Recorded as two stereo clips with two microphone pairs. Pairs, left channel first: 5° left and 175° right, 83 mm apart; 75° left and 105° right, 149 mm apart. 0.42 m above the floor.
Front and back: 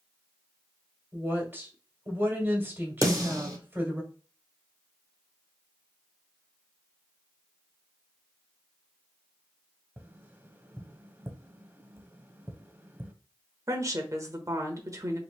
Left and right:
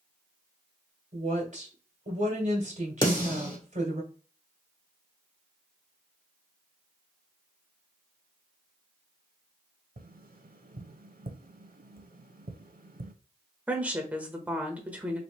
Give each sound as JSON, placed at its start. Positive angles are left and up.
{"t": 1.1, "sound": "a woman speaking", "azimuth_deg": -115, "distance_m": 2.0}
{"t": 3.0, "sound": "a snare drum", "azimuth_deg": 140, "distance_m": 2.5}
{"t": 10.0, "sound": "tapping", "azimuth_deg": -110, "distance_m": 0.7}
{"t": 13.7, "sound": "a woman speaking", "azimuth_deg": 180, "distance_m": 1.1}